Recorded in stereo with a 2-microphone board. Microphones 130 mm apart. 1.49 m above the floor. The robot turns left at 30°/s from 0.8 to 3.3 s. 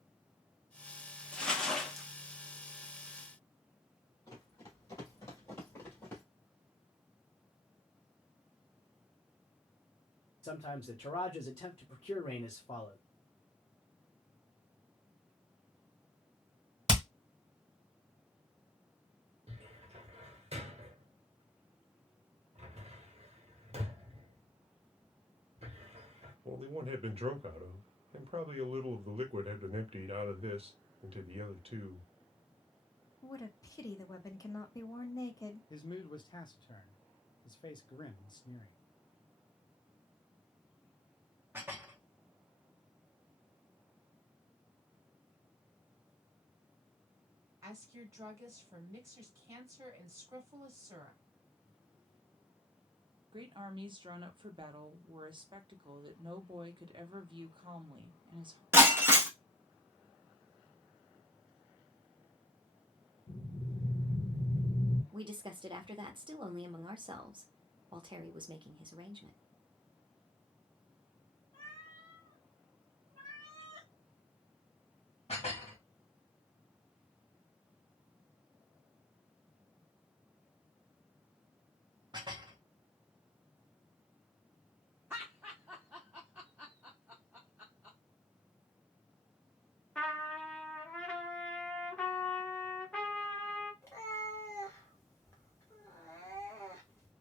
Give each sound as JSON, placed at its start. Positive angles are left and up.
{"t": 1.3, "sound": "crumpling", "side_deg": 10, "distance_m": 0.7}
{"t": 4.3, "sound": "running footsteps", "side_deg": 25, "distance_m": 1.7}
{"t": 10.4, "sound": "a man speaking", "side_deg": 45, "distance_m": 0.8}
{"t": 16.9, "sound": "hammering", "side_deg": -40, "distance_m": 0.8}
{"t": 19.5, "sound": "a cupboard door", "side_deg": -55, "distance_m": 0.7}
{"t": 26.4, "sound": "a man speaking", "side_deg": -55, "distance_m": 0.6}
{"t": 33.2, "sound": "a woman speaking", "side_deg": 30, "distance_m": 0.6}
{"t": 35.7, "sound": "a man speaking", "side_deg": 40, "distance_m": 0.6}
{"t": 41.5, "sound": "dishes clattering", "side_deg": -20, "distance_m": 0.6}
{"t": 47.6, "sound": "a woman speaking", "side_deg": -35, "distance_m": 0.9}
{"t": 53.3, "sound": "a woman speaking", "side_deg": -40, "distance_m": 0.6}
{"t": 58.7, "sound": "breaking glass", "side_deg": -20, "distance_m": 0.8}
{"t": 63.3, "sound": "breathing", "side_deg": 35, "distance_m": 1.5}
{"t": 65.1, "sound": "a woman speaking", "side_deg": -40, "distance_m": 0.6}
{"t": 71.5, "sound": "a cat meowing", "side_deg": 30, "distance_m": 1.6}
{"t": 75.3, "sound": "dishes clattering", "side_deg": 55, "distance_m": 1.1}
{"t": 82.1, "sound": "dishes clattering", "side_deg": -35, "distance_m": 0.6}
{"t": 85.1, "sound": "laughter", "side_deg": -15, "distance_m": 0.6}
{"t": 90.0, "sound": "a trumpet", "side_deg": 10, "distance_m": 0.6}
{"t": 93.8, "sound": "a cat meowing", "side_deg": 20, "distance_m": 0.9}